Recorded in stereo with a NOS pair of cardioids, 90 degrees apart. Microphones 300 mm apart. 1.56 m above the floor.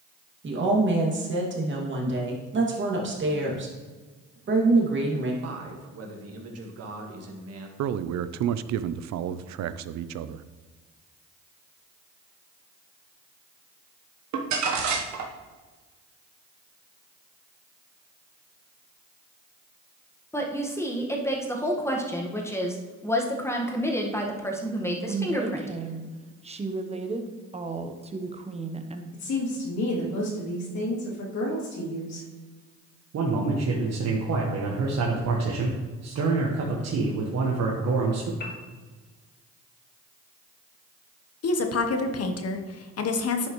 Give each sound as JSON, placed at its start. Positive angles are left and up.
{"t": 0.4, "sound": "a woman speaking", "azimuth_deg": -40, "distance_m": 2.5}
{"t": 5.4, "sound": "a man speaking", "azimuth_deg": -55, "distance_m": 1.8}
{"t": 7.8, "sound": "a man speaking", "azimuth_deg": -65, "distance_m": 0.6}
{"t": 14.3, "sound": "crumpling", "azimuth_deg": -65, "distance_m": 1.3}
{"t": 20.3, "sound": "a woman speaking", "azimuth_deg": 10, "distance_m": 1.6}
{"t": 25.1, "sound": "a woman speaking", "azimuth_deg": -20, "distance_m": 1.0}
{"t": 29.1, "sound": "a woman speaking", "azimuth_deg": 65, "distance_m": 3.0}
{"t": 33.1, "sound": "a man speaking", "azimuth_deg": -60, "distance_m": 1.4}
{"t": 38.4, "sound": "a piano", "azimuth_deg": 35, "distance_m": 2.0}
{"t": 41.4, "sound": "a woman speaking", "azimuth_deg": 55, "distance_m": 1.1}